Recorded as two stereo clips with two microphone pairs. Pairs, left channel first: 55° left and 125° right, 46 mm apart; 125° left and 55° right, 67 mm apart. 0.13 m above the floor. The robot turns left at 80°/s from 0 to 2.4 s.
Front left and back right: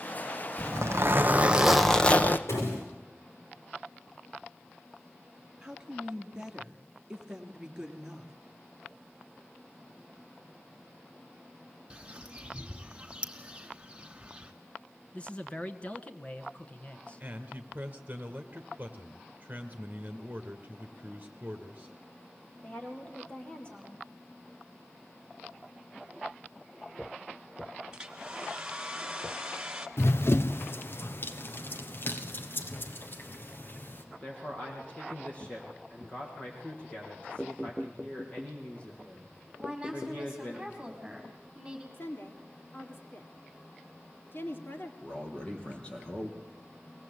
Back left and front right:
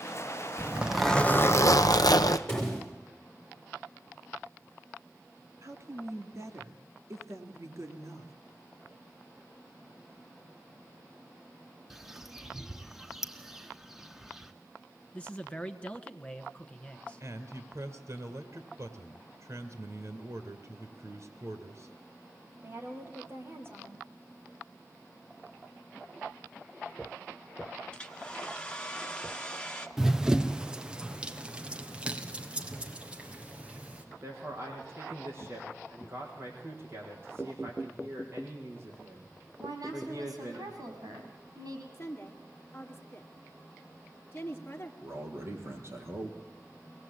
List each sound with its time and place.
0.6 s a zipper: 115° right, 0.8 m; by 2.4 s 100° left, 0.8 m
2.5 s a door slam: 50° left, 6.5 m
5.6 s a woman speaking: 50° right, 2 m
11.9 s a bird: 140° right, 1.3 m
15.1 s a man speaking: 80° left, 1.3 m
17.2 s a man speaking: 70° right, 2 m
22.6 s a woman speaking: 5° right, 3.5 m
27.9 s a hair dryer: straight behind, 1.4 m
30.0 s running footsteps: 30° left, 0.6 m; by 34.0 s 15° left, 3 m
34.2 s a man speaking: 5° right, 6 m
39.6 s a woman speaking: 50° right, 5.5 m
41.9 s a woman speaking: 75° left, 2 m
45.0 s a man speaking: 10° right, 4 m